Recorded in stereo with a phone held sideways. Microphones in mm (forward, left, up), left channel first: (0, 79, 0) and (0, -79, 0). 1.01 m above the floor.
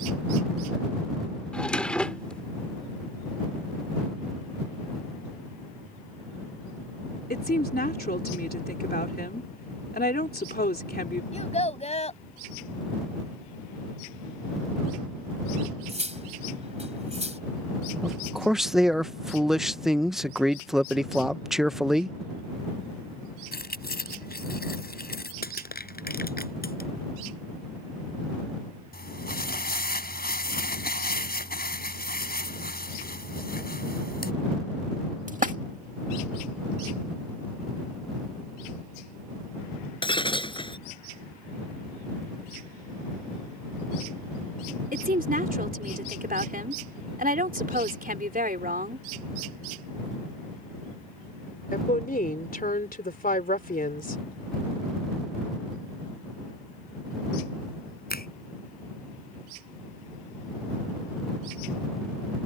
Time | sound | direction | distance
1.5 | a drawer | 5° left (ahead or behind) | ?
7.3 | a woman speaking | 80° left | ?
11.3 | a child speaking | 45° left (ahead or behind) | ?
15.9 | cutlery clinking | 45° right (ahead or behind) | ?
18.0 | a man speaking | 5° right (ahead or behind) | ?
23.5 | keys jangling | 80° left | ?
25.4 | crushing | 75° left (ahead or behind) | ?
28.9 | crumpling | 80° left | ?
35.3 | a splash | 55° right (ahead or behind) | ?
40.0 | breaking glass | 30° left (ahead or behind) | ?
44.9 | a woman speaking | 65° right (ahead or behind) | ?
51.7 | a woman speaking | 65° left (ahead or behind) | ?
58.1 | a finger snap | 75° left (ahead or behind) | ?